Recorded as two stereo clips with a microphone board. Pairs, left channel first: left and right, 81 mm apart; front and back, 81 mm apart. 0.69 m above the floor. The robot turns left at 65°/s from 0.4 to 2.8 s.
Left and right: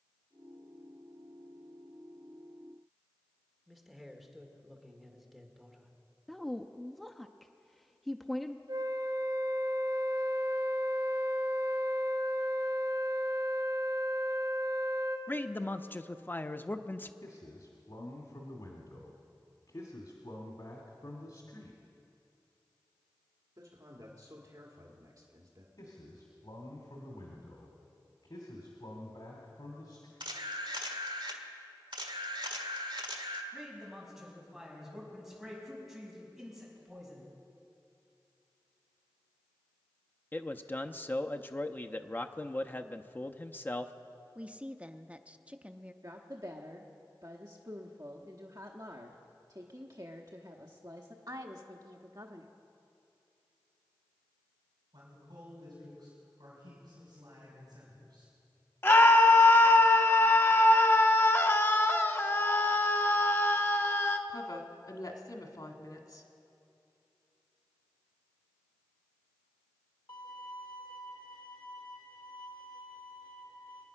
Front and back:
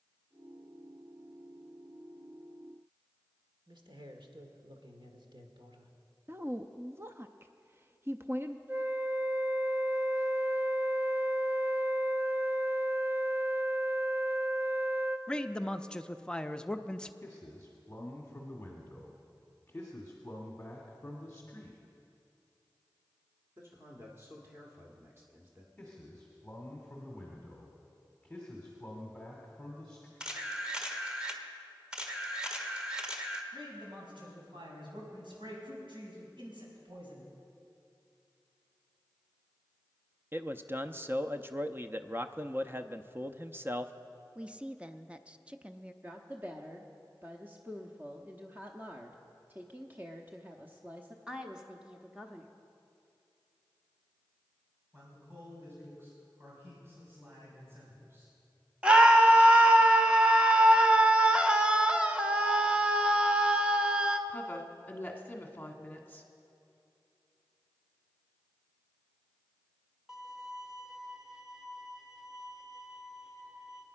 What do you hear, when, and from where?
3.7 s a man speaking: straight behind, 1.8 m
6.3 s a woman speaking: 175° left, 0.5 m
8.7 s a flute: 120° right, 1.2 m
15.3 s a man speaking: 65° left, 0.5 m
17.2 s a man speaking: 70° left, 1.8 m
23.6 s a man speaking: 120° right, 1.7 m
25.8 s a man speaking: 80° left, 2 m
30.2 s a camera shutter: 100° right, 1.5 m
33.5 s a man speaking: 175° right, 5 m
40.3 s a man speaking: 140° left, 0.6 m
44.4 s a woman speaking: 130° right, 0.6 m
46.0 s a woman speaking: 120° right, 1.0 m
51.3 s a woman speaking: 100° right, 0.8 m
54.9 s a man speaking: 120° right, 5.5 m
58.8 s a scream: 115° left, 1.2 m
64.3 s a woman speaking: 65° left, 1.6 m
70.1 s a violin: 95° left, 2.0 m